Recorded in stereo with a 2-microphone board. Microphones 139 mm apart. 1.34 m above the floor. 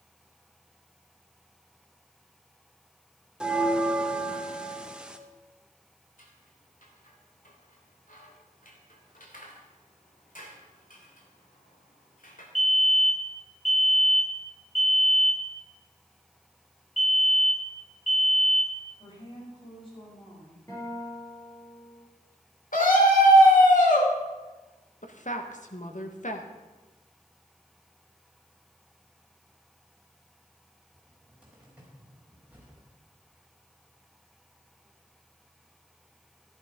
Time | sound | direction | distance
3.4 | a bell | 5° right (ahead or behind) | 0.9 m
6.2 | scissors | 80° left | 3 m
12.6 | a fire alarm | 60° left (ahead or behind) | 1.7 m
19.0 | a woman speaking | 40° left (ahead or behind) | 8 m
20.7 | a guitar | 20° left (ahead or behind) | 6 m
22.7 | a scream | 80° left | 5 m
25.0 | a woman speaking | 65° left (ahead or behind) | 1.5 m
30.9 | a cupboard door | 10° right (ahead or behind) | 4.5 m